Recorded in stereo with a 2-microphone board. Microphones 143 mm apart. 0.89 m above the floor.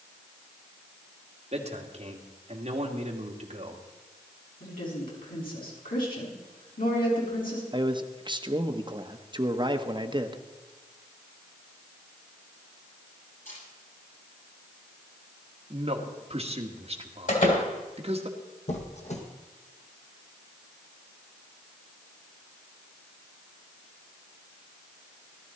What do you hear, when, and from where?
1.5 s a man speaking: 50° right (ahead or behind), 2 m
4.6 s a woman speaking: 85° left, 6.5 m
7.7 s a man speaking: 35° right (ahead or behind), 1.1 m
13.4 s a camera shutter: 70° left (ahead or behind), 8 m
15.7 s a man speaking: 45° right (ahead or behind), 1.8 m
17.3 s a door slam: 65° left (ahead or behind), 3 m
18.7 s a squeak: 55° left (ahead or behind), 2.5 m